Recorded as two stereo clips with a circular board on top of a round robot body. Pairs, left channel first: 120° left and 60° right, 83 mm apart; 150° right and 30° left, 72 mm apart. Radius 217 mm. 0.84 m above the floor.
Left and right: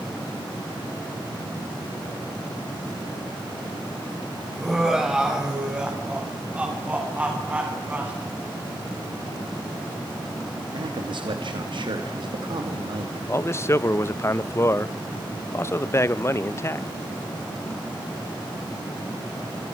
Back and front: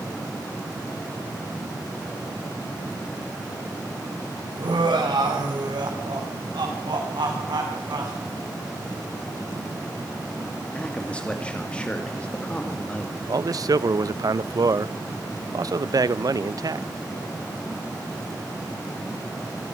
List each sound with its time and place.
4.5 s laughter: 25° left, 5.5 m; by 8.1 s 10° left, 8 m
10.7 s a man speaking: 75° right, 2.5 m
13.3 s a man speaking: 60° left, 0.8 m